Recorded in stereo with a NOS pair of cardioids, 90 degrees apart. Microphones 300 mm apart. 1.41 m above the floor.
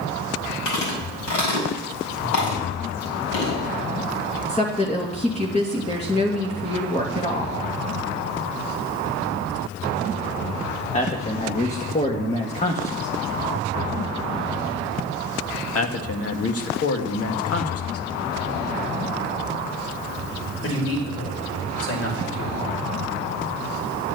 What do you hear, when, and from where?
0.7 s chewing: 60° left, 6 m
4.5 s a woman speaking: 20° left, 2.5 m
10.9 s a man speaking: 20° left, 1.8 m
15.8 s a man speaking: 50° left, 1.8 m
20.6 s a man speaking: 45° left, 5 m